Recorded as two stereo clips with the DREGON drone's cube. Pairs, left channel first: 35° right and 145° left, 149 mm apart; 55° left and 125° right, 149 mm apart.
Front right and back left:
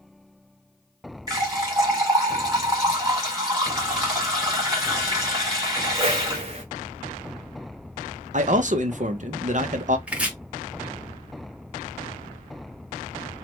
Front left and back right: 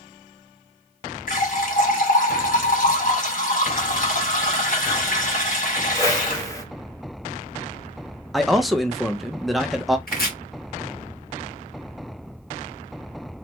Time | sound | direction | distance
1.3 | a running tap | 80° left | 1.3 m
5.9 | a whoosh | 115° left | 0.8 m
8.3 | a man speaking | 145° left | 0.6 m
10.1 | chopping | 65° left | 1.0 m